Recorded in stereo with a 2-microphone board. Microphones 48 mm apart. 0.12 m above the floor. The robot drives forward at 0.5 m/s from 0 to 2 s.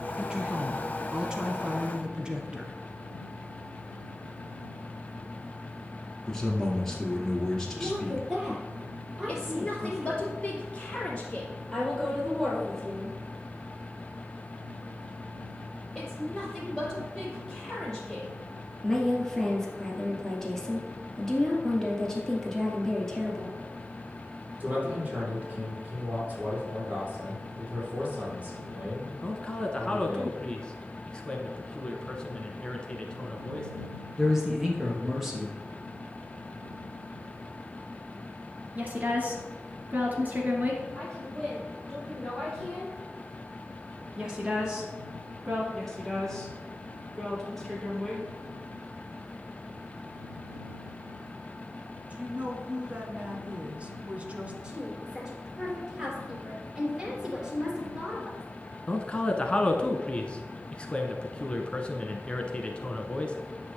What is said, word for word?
Put your hand. I'll try firing the projector. For some moments there were no words to speak. Look at that! It's nothing but a big carriage gate. I will go to the wharf with you. It's nothing but a big carriage gate. My young friends, quietly replied Jason, I do not wonder that you think the dragon very terrible. So King returned with King, King Locke's wife, Morgasa, with her four sons, right? Don't call it the hollow too, please, exclaimed a peculiar person in an irritated tone of voice. There is the anchor of mercy. Yes, he does, growled Mister Grimwig. I can win. Don't you know I can? Yes, he does. Well, yes, he does, growled Mister Grimwig. Do you know who that man is? Was just she is such a perfect housekeeper, and fancy what she must have thought of us. Don't call it the hollow too, please, exclaimed a peculiar person in an irritated tone of voice.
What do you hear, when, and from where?
0.2 s a woman speaking: 20° right (ahead or behind), 1.1 m; by 2.8 s 15° right (ahead or behind), 1.2 m
6.3 s a man speaking: 5° left (ahead or behind), 2.5 m
7.8 s a woman speaking: 15° right (ahead or behind), 3 m
9.3 s a woman speaking: 25° left (ahead or behind), 3 m
11.7 s a woman speaking: 5° right (ahead or behind), 4.5 m
15.9 s a woman speaking: 10° left (ahead or behind), 3 m
18.8 s a woman speaking: 5° left (ahead or behind), 2.5 m
24.6 s a man speaking: 25° right (ahead or behind), 4 m
29.2 s a man speaking: 20° left (ahead or behind), 1.3 m
34.2 s a man speaking: 5° right (ahead or behind), 2.5 m
38.8 s a woman speaking: 35° right (ahead or behind), 1.9 m
40.9 s a woman speaking: centre (ahead or behind), 3.5 m
44.2 s a woman speaking: 15° right (ahead or behind), 1.7 m
45.7 s a woman speaking: 5° left (ahead or behind), 3.5 m
52.1 s a woman speaking: 30° right (ahead or behind), 1.3 m
54.6 s a woman speaking: 10° right (ahead or behind), 3.5 m
58.9 s a man speaking: 20° left (ahead or behind), 1.1 m